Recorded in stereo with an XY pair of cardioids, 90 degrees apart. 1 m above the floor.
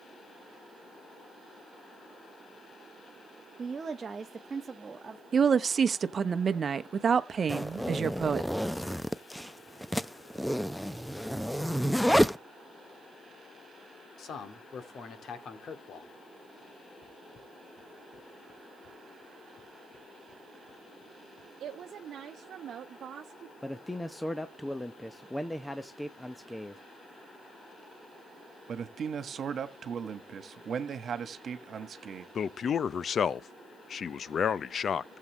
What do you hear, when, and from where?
3.6 s a woman speaking: 45° right, 0.6 m; by 5.2 s 30° right, 1.5 m
5.3 s a woman speaking: 45° right, 0.9 m
7.5 s a zipper: straight ahead, 0.5 m
14.2 s a man speaking: 65° left, 2 m
17.0 s footsteps: 65° left, 3.5 m
21.6 s a woman speaking: 70° right, 0.8 m
23.6 s a man speaking: 5° left, 0.8 m
28.7 s a man speaking: 60° right, 1.5 m
32.4 s a man speaking: 55° left, 0.5 m